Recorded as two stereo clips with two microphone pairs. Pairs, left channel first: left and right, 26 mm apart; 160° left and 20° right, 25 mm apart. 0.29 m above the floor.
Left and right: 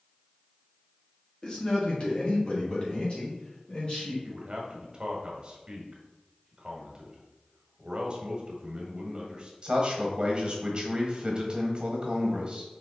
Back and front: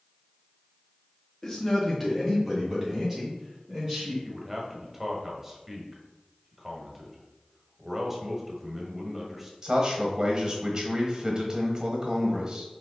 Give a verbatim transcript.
It's nothing to anybody but Auntie, and she—" "He would have to be taught how to speak," he commented, "or else most of the men wouldn't understand." Such loquacious witchery fitted him for the Congress.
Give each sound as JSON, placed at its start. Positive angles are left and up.
{"t": 1.4, "sound": "a man speaking", "azimuth_deg": 100, "distance_m": 1.2}
{"t": 4.2, "sound": "a man speaking", "azimuth_deg": -95, "distance_m": 1.1}
{"t": 9.6, "sound": "a man speaking", "azimuth_deg": -65, "distance_m": 1.1}